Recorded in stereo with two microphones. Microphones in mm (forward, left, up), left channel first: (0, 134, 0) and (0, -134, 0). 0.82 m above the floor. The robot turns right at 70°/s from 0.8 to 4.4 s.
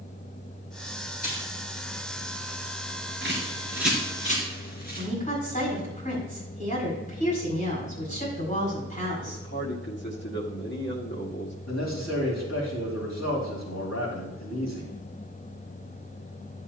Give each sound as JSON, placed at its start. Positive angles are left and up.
{"t": 1.2, "sound": "a splash", "side_deg": 30, "distance_m": 4.0}
{"t": 3.2, "sound": "a bird", "side_deg": -45, "distance_m": 3.0}
{"t": 5.0, "sound": "a woman speaking", "side_deg": 30, "distance_m": 5.5}
{"t": 9.3, "sound": "a man speaking", "side_deg": 45, "distance_m": 1.4}
{"t": 11.7, "sound": "a man speaking", "side_deg": 70, "distance_m": 4.5}